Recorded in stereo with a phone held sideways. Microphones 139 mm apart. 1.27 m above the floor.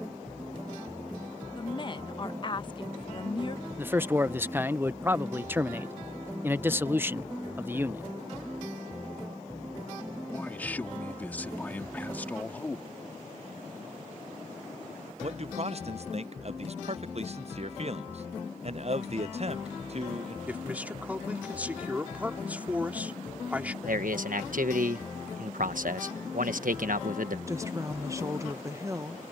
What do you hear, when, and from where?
1.6 s a woman speaking: 35° left (ahead or behind)
3.8 s a man speaking: 15° right (ahead or behind)
10.3 s a man speaking: 10° left (ahead or behind)
15.2 s a man speaking: 50° right (ahead or behind)
20.5 s a man speaking: 10° right (ahead or behind)
23.8 s a man speaking: 70° right (ahead or behind)
27.5 s a woman speaking: 20° right (ahead or behind)